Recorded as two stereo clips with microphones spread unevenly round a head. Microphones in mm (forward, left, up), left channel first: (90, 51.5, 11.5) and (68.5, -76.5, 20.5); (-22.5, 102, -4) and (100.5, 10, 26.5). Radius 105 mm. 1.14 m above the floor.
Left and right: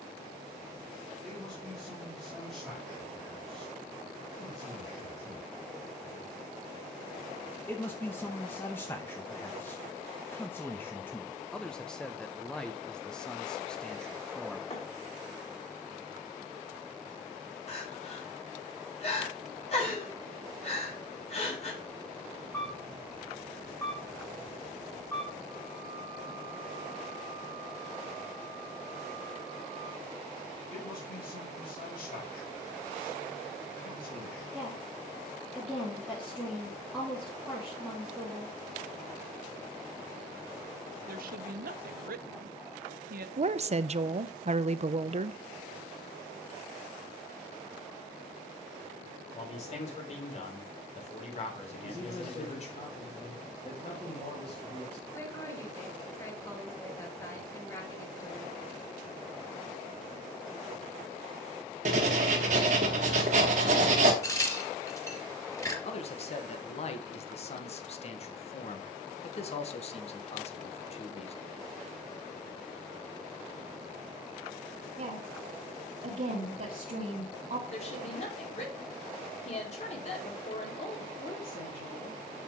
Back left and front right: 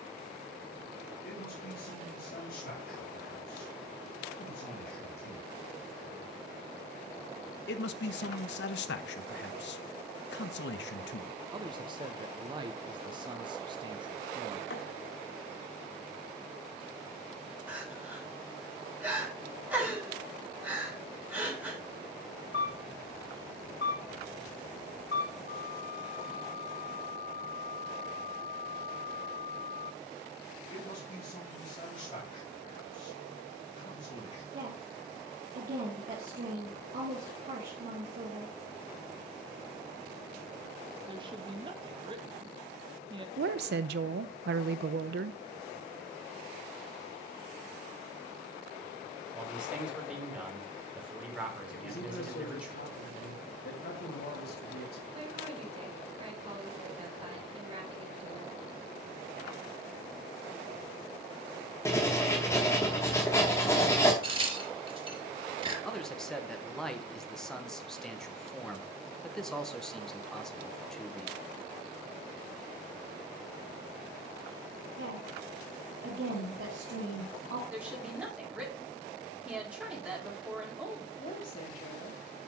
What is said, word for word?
There must be some satisfaction. It must be some satisfaction, perhaps. Consolation, too. Others have said that light is the sun's substantial form. It must be some satisfaction. Consolation. Yeah. Again, that strange, almost harsh monotone. There should be nothing written. Yet. Where, said Joel, utterly bewildered. While these things were being done, the forty robbers again visited the rich couple. Wait, who are you, David? cried Paul Weasley outside and rapping at the door. Others have said that light is the sun's substantial form, but this also seems impossible for two reasons. Yes. Again, that stream. Oh. There should be nothing written. He had tried that before in old. Where, said Joel,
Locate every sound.
1.2 s a man speaking: 165° left, 2 m
7.7 s a man speaking: 160° left, 0.6 m
11.5 s a man speaking: 10° left, 0.6 m
14.7 s a thud: 145° left, 1.3 m
17.7 s crying: 40° left, 3.5 m
22.5 s a camera shutter: 160° left, 3.5 m
25.5 s a flute: 110° left, 2.5 m
30.7 s a man speaking: 95° left, 4.5 m
34.5 s a woman speaking: straight ahead, 3 m
41.1 s a woman speaking: 110° right, 0.6 m
43.4 s a woman speaking: 60° right, 0.5 m
49.3 s a man speaking: 45° left, 3.5 m
51.7 s a man speaking: 140° left, 2.0 m
55.1 s a woman speaking: 15° left, 4.5 m
61.9 s writing: 135° right, 0.9 m
64.2 s a crack: 15° left, 4.5 m
65.8 s a man speaking: 65° left, 1.1 m
75.0 s a woman speaking: 75° right, 2.5 m
77.7 s a woman speaking: 45° left, 3.5 m
81.2 s a woman speaking: 100° left, 4.5 m